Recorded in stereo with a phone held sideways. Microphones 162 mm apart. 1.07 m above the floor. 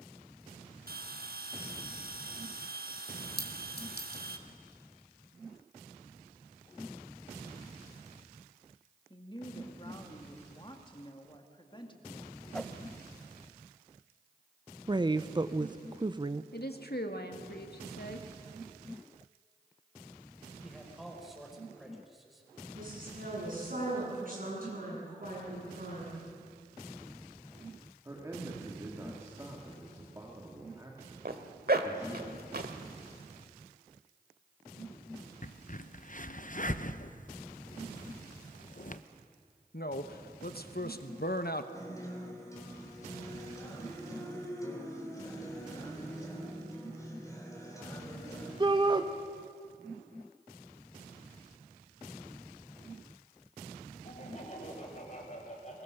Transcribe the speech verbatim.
He knew that Rowling would want to know what prevented him. Brave, but with quivering. It is true I am free, she said. He had all sorts of prejudices. Missus Hill was silent for some time, quietly crying. Her enmity did not stop at this abominable action. No, let's first burn out. Philip!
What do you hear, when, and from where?
0.9 s a bell: 65° right (ahead or behind), 1.2 m
3.4 s a clink: 75° left (ahead or behind), 2 m
9.1 s a woman speaking: 30° left (ahead or behind), 2 m
12.5 s a whoosh: 5° left (ahead or behind), 0.6 m
14.9 s a woman speaking: 25° right (ahead or behind), 0.6 m
16.5 s a woman speaking: 75° left (ahead or behind), 1.8 m
20.6 s a man speaking: centre (ahead or behind), 4 m
22.8 s a woman speaking: 55° right (ahead or behind), 9.5 m
28.1 s a man speaking: 20° right (ahead or behind), 2.5 m
31.2 s a zipper: 65° right (ahead or behind), 1.5 m
35.4 s a crack: 55° left (ahead or behind), 0.7 m
39.7 s a man speaking: 70° left (ahead or behind), 0.9 m
41.7 s a guitar: 20° left (ahead or behind), 3.5 m
48.6 s a shout: 25° right (ahead or behind), 0.9 m
54.0 s laughter: 45° left (ahead or behind), 5 m